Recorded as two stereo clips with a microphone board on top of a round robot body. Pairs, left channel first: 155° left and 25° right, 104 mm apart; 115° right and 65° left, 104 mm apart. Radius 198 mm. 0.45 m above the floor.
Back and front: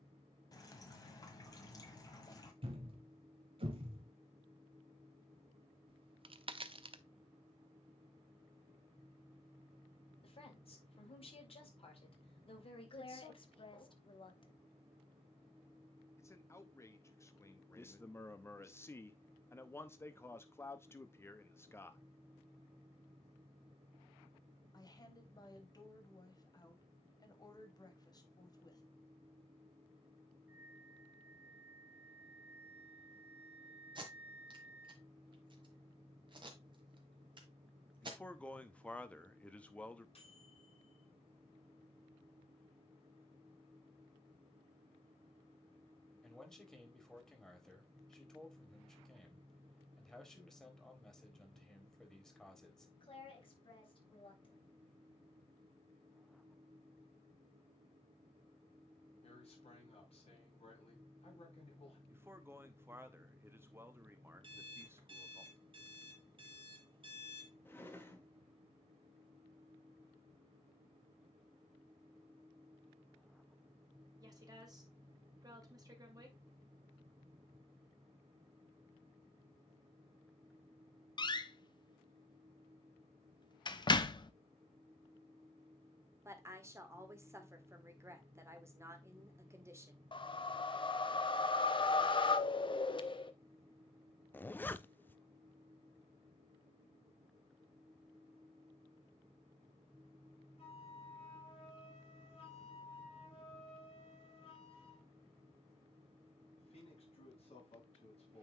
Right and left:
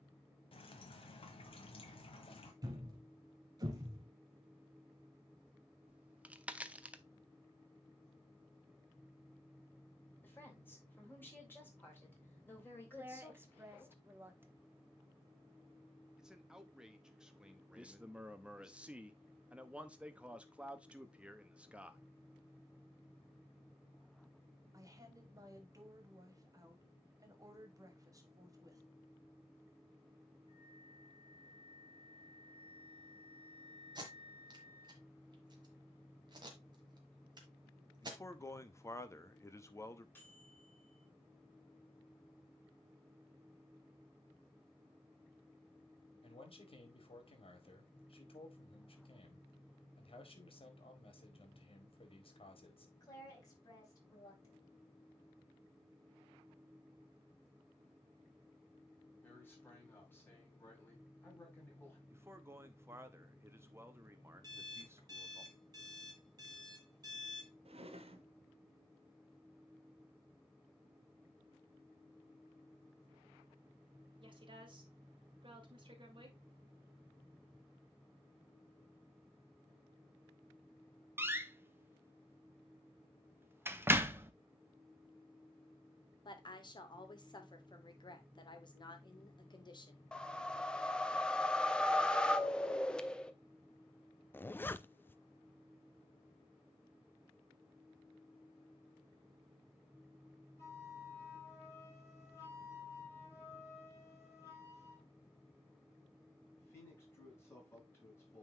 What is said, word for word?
Friends, from whom she had just parted, though very good Claire sort expressed reluctance. It's an outrage, exclaimed Raymond. This the Murra-Murras see, and at once they cause clouds to appear in the sky. I handed my adored wife out and ordered breakfast forthwith. Before going farther, it is well to And when she came before King Arthur, she told from whom she came, and how she was sent on message unto him for these causes. Clara expressed reluctance. Mary sprang up, saying brightly, I reckon it will... Before going farther, it is well to remark that these schools all... Yes, he does, growled Mister Grimwig. But I shall always suffer from regret that I was not in a condition. Phoenix drew itself up to its full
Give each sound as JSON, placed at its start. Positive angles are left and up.
{"t": 0.5, "sound": "dripping", "azimuth_deg": -145, "distance_m": 1.4}
{"t": 2.6, "sound": "a thud", "azimuth_deg": 10, "distance_m": 0.7}
{"t": 5.9, "sound": "a crack", "azimuth_deg": -10, "distance_m": 0.7}
{"t": 10.2, "sound": "a woman speaking", "azimuth_deg": 180, "distance_m": 3.5}
{"t": 12.9, "sound": "a woman speaking", "azimuth_deg": 135, "distance_m": 1.5}
{"t": 16.2, "sound": "a man speaking", "azimuth_deg": 145, "distance_m": 1.2}
{"t": 17.8, "sound": "a man speaking", "azimuth_deg": 130, "distance_m": 1.1}
{"t": 24.7, "sound": "a woman speaking", "azimuth_deg": 115, "distance_m": 2.0}
{"t": 30.5, "sound": "a flute", "azimuth_deg": 45, "distance_m": 2.5}
{"t": 34.0, "sound": "tape being pulled", "azimuth_deg": 20, "distance_m": 1.6}
{"t": 38.0, "sound": "a man speaking", "azimuth_deg": -135, "distance_m": 1.1}
{"t": 40.1, "sound": "a microwave", "azimuth_deg": 175, "distance_m": 3.0}
{"t": 46.2, "sound": "a man speaking", "azimuth_deg": -120, "distance_m": 2.5}
{"t": 53.0, "sound": "a woman speaking", "azimuth_deg": -165, "distance_m": 3.5}
{"t": 59.2, "sound": "a man speaking", "azimuth_deg": 180, "distance_m": 4.0}
{"t": 62.1, "sound": "a man speaking", "azimuth_deg": 25, "distance_m": 1.3}
{"t": 64.4, "sound": "an alarm clock", "azimuth_deg": 15, "distance_m": 1.5}
{"t": 67.7, "sound": "a drawer", "azimuth_deg": 85, "distance_m": 1.2}
{"t": 74.2, "sound": "a woman speaking", "azimuth_deg": 30, "distance_m": 2.5}
{"t": 81.2, "sound": "a door slam", "azimuth_deg": 130, "distance_m": 0.9}
{"t": 86.2, "sound": "a woman speaking", "azimuth_deg": -80, "distance_m": 1.8}
{"t": 90.1, "sound": "a whoosh", "azimuth_deg": 170, "distance_m": 0.9}
{"t": 94.3, "sound": "a zipper", "azimuth_deg": -155, "distance_m": 0.7}
{"t": 100.6, "sound": "a flute", "azimuth_deg": -175, "distance_m": 3.5}
{"t": 106.6, "sound": "a man speaking", "azimuth_deg": 180, "distance_m": 4.5}